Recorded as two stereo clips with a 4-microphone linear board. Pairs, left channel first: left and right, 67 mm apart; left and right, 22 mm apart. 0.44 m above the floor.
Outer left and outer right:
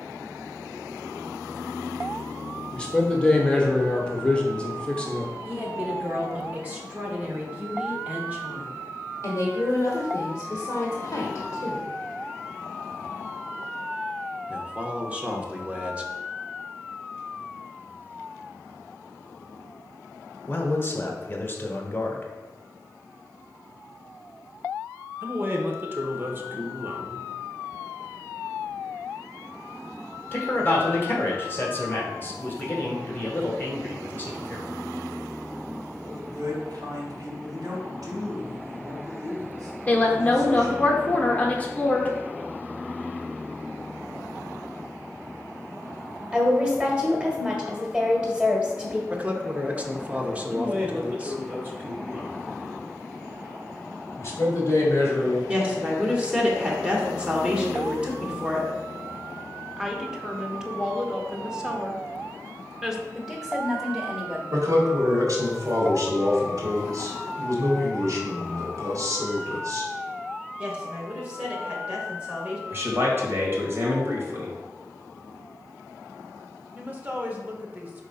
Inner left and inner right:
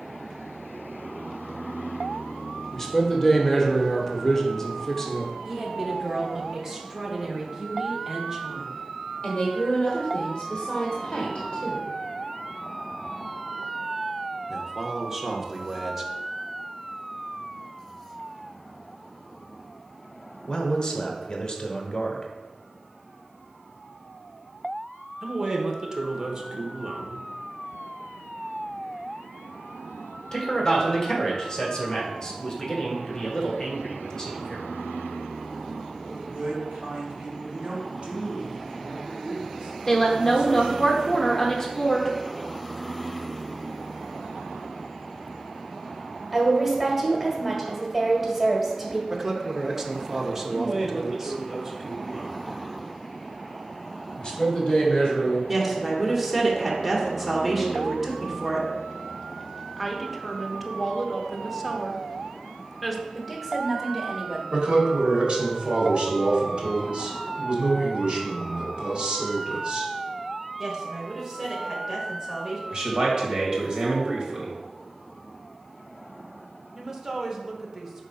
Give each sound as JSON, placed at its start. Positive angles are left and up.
{"t": 2.7, "sound": "a man speaking", "side_deg": 15, "distance_m": 1.1}
{"t": 5.5, "sound": "a woman speaking", "side_deg": -25, "distance_m": 1.2}
{"t": 9.2, "sound": "a woman speaking", "side_deg": 50, "distance_m": 1.2}
{"t": 14.5, "sound": "a man speaking", "side_deg": -20, "distance_m": 0.9}
{"t": 20.5, "sound": "a man speaking", "side_deg": 30, "distance_m": 0.9}
{"t": 25.2, "sound": "a man speaking", "side_deg": -35, "distance_m": 0.9}
{"t": 30.3, "sound": "a man speaking", "side_deg": 30, "distance_m": 1.5}
{"t": 36.0, "sound": "a man speaking", "side_deg": -65, "distance_m": 2.5}
{"t": 39.9, "sound": "a woman speaking", "side_deg": 25, "distance_m": 1.0}
{"t": 46.3, "sound": "a woman speaking", "side_deg": -15, "distance_m": 1.7}
{"t": 49.1, "sound": "a man speaking", "side_deg": -20, "distance_m": 0.7}
{"t": 50.5, "sound": "a man speaking", "side_deg": -25, "distance_m": 1.1}
{"t": 54.2, "sound": "a man speaking", "side_deg": 40, "distance_m": 2.0}
{"t": 55.5, "sound": "a woman speaking", "side_deg": -15, "distance_m": 1.4}
{"t": 59.8, "sound": "a woman speaking", "side_deg": -10, "distance_m": 0.8}
{"t": 63.1, "sound": "a woman speaking", "side_deg": -5, "distance_m": 1.2}
{"t": 64.5, "sound": "a man speaking", "side_deg": -55, "distance_m": 1.9}
{"t": 70.6, "sound": "a woman speaking", "side_deg": -20, "distance_m": 1.8}
{"t": 72.7, "sound": "a man speaking", "side_deg": -35, "distance_m": 2.0}
{"t": 76.8, "sound": "a woman speaking", "side_deg": -25, "distance_m": 1.1}